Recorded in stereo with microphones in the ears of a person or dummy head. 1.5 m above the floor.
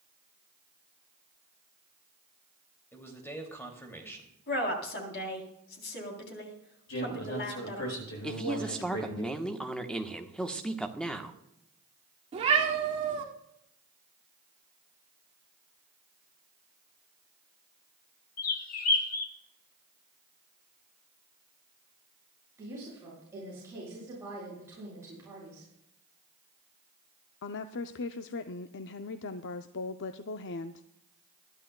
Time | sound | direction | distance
2.9 | a man speaking | 10° left (ahead or behind) | 2.5 m
4.5 | a woman speaking | 55° left (ahead or behind) | 3.5 m
6.9 | a man speaking | 85° left | 6.5 m
8.2 | a woman speaking | centre (ahead or behind) | 1.1 m
12.3 | a cat meowing | 35° right (ahead or behind) | 1.9 m
18.4 | a bird | 50° left (ahead or behind) | 2.5 m
22.6 | a woman speaking | 15° right (ahead or behind) | 7 m
27.4 | a woman speaking | 60° left (ahead or behind) | 0.6 m